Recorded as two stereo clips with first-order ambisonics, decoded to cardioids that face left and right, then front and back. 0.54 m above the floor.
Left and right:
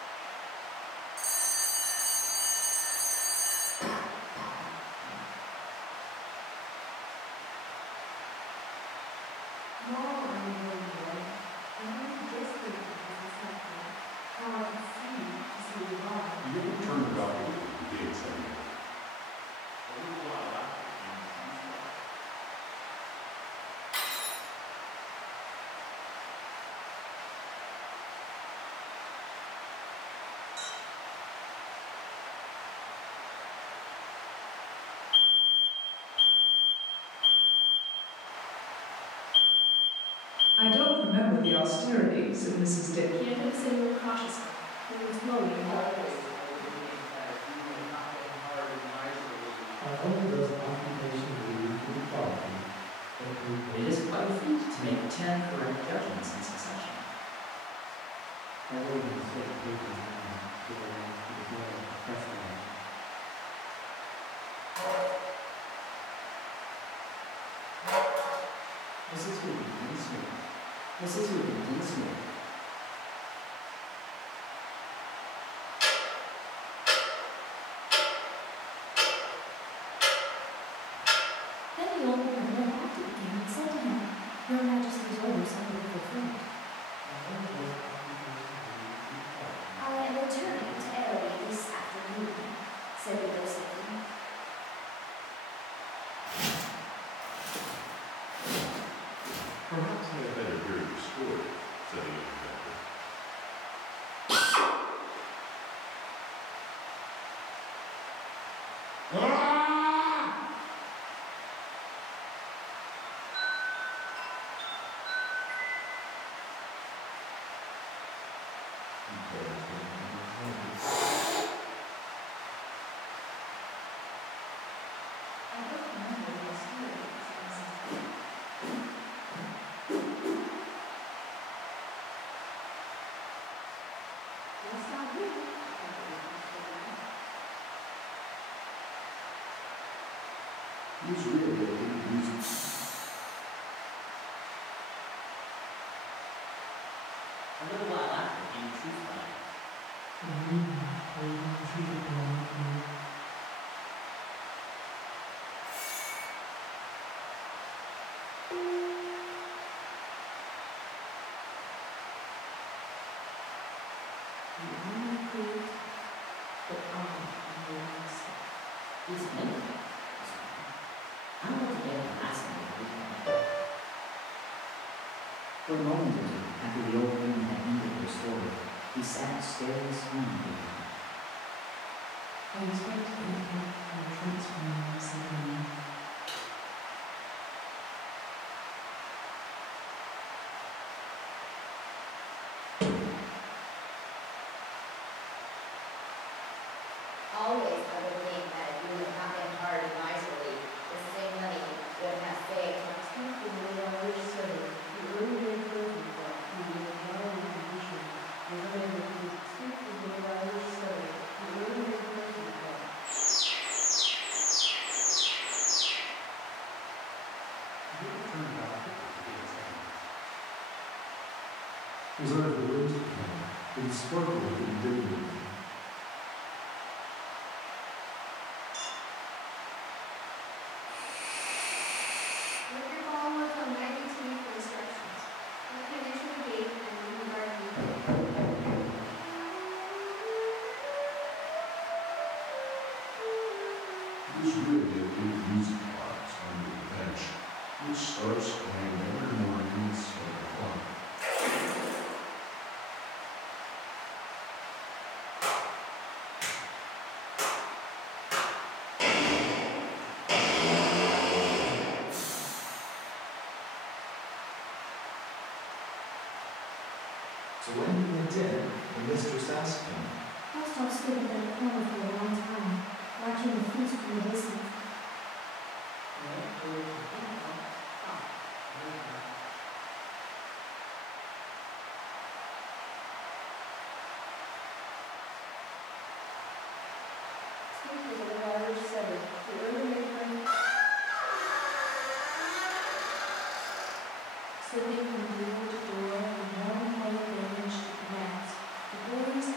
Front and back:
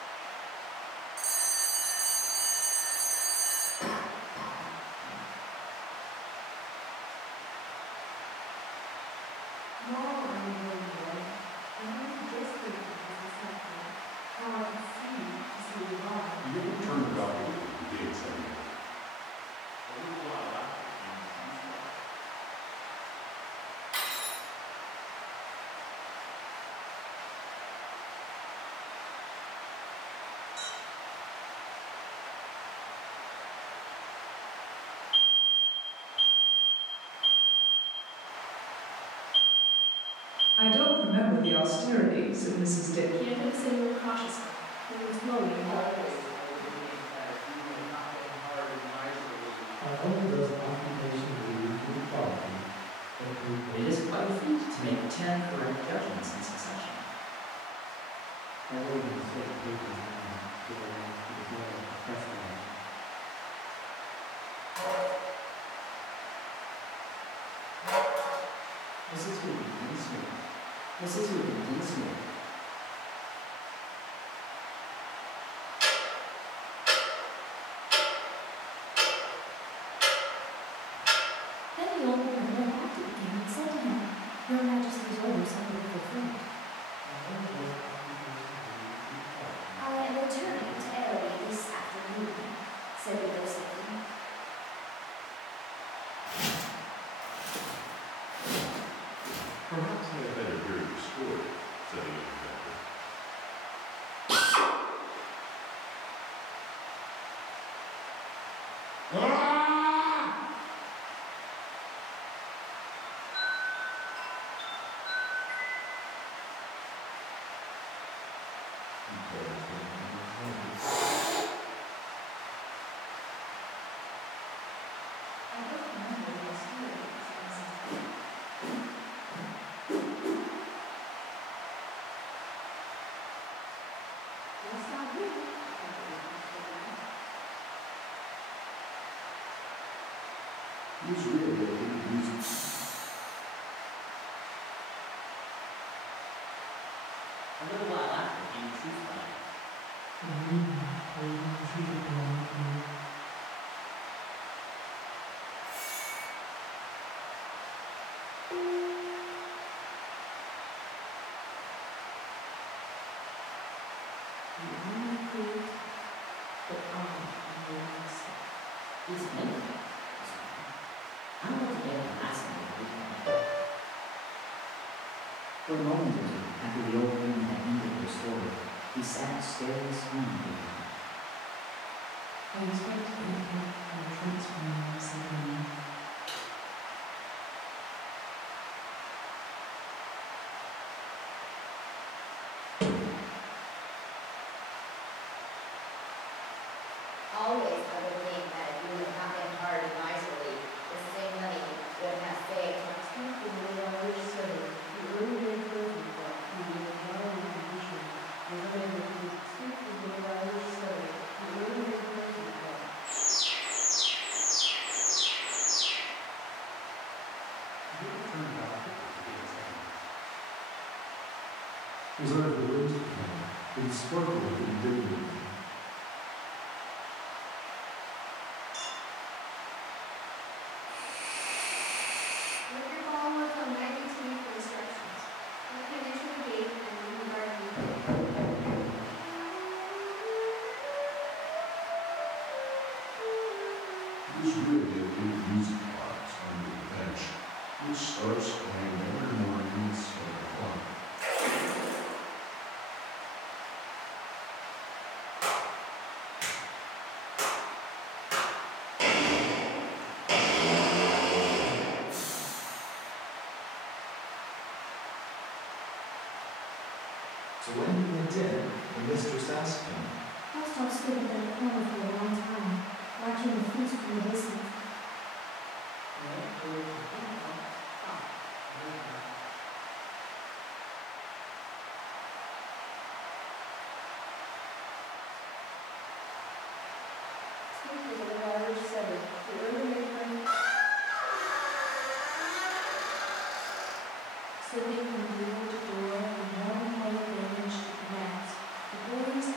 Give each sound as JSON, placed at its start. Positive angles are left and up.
{"t": 1.2, "sound": "a bell", "azimuth_deg": -175, "distance_m": 0.6}
{"t": 3.8, "sound": "a cough", "azimuth_deg": 20, "distance_m": 0.8}
{"t": 9.8, "sound": "a woman speaking", "azimuth_deg": 170, "distance_m": 1.6}
{"t": 16.4, "sound": "a man speaking", "azimuth_deg": 30, "distance_m": 0.8}
{"t": 19.9, "sound": "a man speaking", "azimuth_deg": 115, "distance_m": 1.1}
{"t": 23.9, "sound": "cutlery clinking", "azimuth_deg": 175, "distance_m": 1.6}
{"t": 30.6, "sound": "a clink", "azimuth_deg": -110, "distance_m": 1.0}
{"t": 35.1, "sound": "a fire alarm", "azimuth_deg": 60, "distance_m": 1.8}
{"t": 40.6, "sound": "a woman speaking", "azimuth_deg": 170, "distance_m": 1.8}
{"t": 43.1, "sound": "a woman speaking", "azimuth_deg": 115, "distance_m": 0.7}
{"t": 45.6, "sound": "a woman speaking", "azimuth_deg": -175, "distance_m": 0.8}
{"t": 49.8, "sound": "a man speaking", "azimuth_deg": -145, "distance_m": 1.3}
{"t": 53.7, "sound": "a man speaking", "azimuth_deg": 160, "distance_m": 1.9}
{"t": 58.7, "sound": "a man speaking", "azimuth_deg": 25, "distance_m": 0.7}
{"t": 64.8, "sound": "dishes clattering", "azimuth_deg": -90, "distance_m": 1.1}
{"t": 69.1, "sound": "a man speaking", "azimuth_deg": 160, "distance_m": 1.6}
{"t": 71.0, "sound": "a man speaking", "azimuth_deg": 35, "distance_m": 0.9}
{"t": 75.8, "sound": "ticking", "azimuth_deg": 150, "distance_m": 1.4}
{"t": 81.8, "sound": "a woman speaking", "azimuth_deg": -150, "distance_m": 0.7}
{"t": 87.0, "sound": "a man speaking", "azimuth_deg": -150, "distance_m": 1.7}
{"t": 89.8, "sound": "a woman speaking", "azimuth_deg": 155, "distance_m": 0.9}
{"t": 96.3, "sound": "footsteps", "azimuth_deg": -45, "distance_m": 0.7}
{"t": 99.7, "sound": "a man speaking", "azimuth_deg": -110, "distance_m": 0.7}
{"t": 104.3, "sound": "a drill", "azimuth_deg": -165, "distance_m": 0.9}
{"t": 109.1, "sound": "a scream", "azimuth_deg": -15, "distance_m": 0.9}
{"t": 112.9, "sound": "a chime", "azimuth_deg": -130, "distance_m": 1.5}
{"t": 119.1, "sound": "a man speaking", "azimuth_deg": -115, "distance_m": 1.6}
{"t": 120.4, "sound": "a hiss", "azimuth_deg": 85, "distance_m": 1.1}
{"t": 125.5, "sound": "a woman speaking", "azimuth_deg": 145, "distance_m": 0.8}
{"t": 127.8, "sound": "a whoosh", "azimuth_deg": -135, "distance_m": 1.4}
{"t": 134.6, "sound": "a woman speaking", "azimuth_deg": 55, "distance_m": 0.8}
{"t": 141.0, "sound": "a man speaking", "azimuth_deg": -85, "distance_m": 1.5}
{"t": 142.4, "sound": "laughter", "azimuth_deg": 145, "distance_m": 1.0}
{"t": 147.6, "sound": "a man speaking", "azimuth_deg": 65, "distance_m": 1.2}
{"t": 150.2, "sound": "a woman speaking", "azimuth_deg": 165, "distance_m": 1.4}
{"t": 155.6, "sound": "a squeak", "azimuth_deg": 95, "distance_m": 0.5}
{"t": 158.5, "sound": "dishes clattering", "azimuth_deg": 95, "distance_m": 0.6}
{"t": 164.6, "sound": "a woman speaking", "azimuth_deg": -150, "distance_m": 1.4}
{"t": 169.1, "sound": "a man speaking", "azimuth_deg": -135, "distance_m": 0.8}
{"t": 173.3, "sound": "a piano", "azimuth_deg": -175, "distance_m": 0.7}
{"t": 175.7, "sound": "a man speaking", "azimuth_deg": 100, "distance_m": 0.8}
{"t": 182.5, "sound": "a woman speaking", "azimuth_deg": 175, "distance_m": 1.7}
{"t": 186.3, "sound": "typing on a keyboard", "azimuth_deg": -145, "distance_m": 1.1}
{"t": 192.8, "sound": "a thud", "azimuth_deg": -125, "distance_m": 0.6}
{"t": 197.3, "sound": "a woman speaking", "azimuth_deg": -85, "distance_m": 1.1}
{"t": 203.0, "sound": "a woman speaking", "azimuth_deg": -55, "distance_m": 0.9}
{"t": 209.4, "sound": "a woman speaking", "azimuth_deg": -115, "distance_m": 1.5}
{"t": 213.1, "sound": "an alarm", "azimuth_deg": 65, "distance_m": 0.8}
{"t": 217.9, "sound": "a man speaking", "azimuth_deg": 5, "distance_m": 0.8}
{"t": 222.2, "sound": "a man speaking", "azimuth_deg": 165, "distance_m": 0.8}
{"t": 228.7, "sound": "a clink", "azimuth_deg": -125, "distance_m": 1.0}
{"t": 230.9, "sound": "a hiss", "azimuth_deg": -165, "distance_m": 1.0}
{"t": 232.7, "sound": "a woman speaking", "azimuth_deg": 170, "distance_m": 1.7}
{"t": 237.8, "sound": "hammering", "azimuth_deg": -85, "distance_m": 1.2}
{"t": 239.2, "sound": "a flute", "azimuth_deg": -110, "distance_m": 0.5}
{"t": 244.3, "sound": "a man speaking", "azimuth_deg": 170, "distance_m": 1.9}
{"t": 251.2, "sound": "a splash", "azimuth_deg": 165, "distance_m": 1.0}
{"t": 255.4, "sound": "a clap", "azimuth_deg": -165, "distance_m": 0.9}
{"t": 259.0, "sound": "a blender", "azimuth_deg": 180, "distance_m": 0.9}
{"t": 262.1, "sound": "laughter", "azimuth_deg": -50, "distance_m": 1.2}
{"t": 267.6, "sound": "a man speaking", "azimuth_deg": -105, "distance_m": 1.1}
{"t": 270.5, "sound": "a woman speaking", "azimuth_deg": -40, "distance_m": 1.2}
{"t": 276.1, "sound": "a man speaking", "azimuth_deg": -140, "distance_m": 1.3}
{"t": 287.7, "sound": "a woman speaking", "azimuth_deg": -110, "distance_m": 0.7}
{"t": 290.4, "sound": "a squeak", "azimuth_deg": 45, "distance_m": 0.7}
{"t": 294.6, "sound": "a woman speaking", "azimuth_deg": -155, "distance_m": 1.1}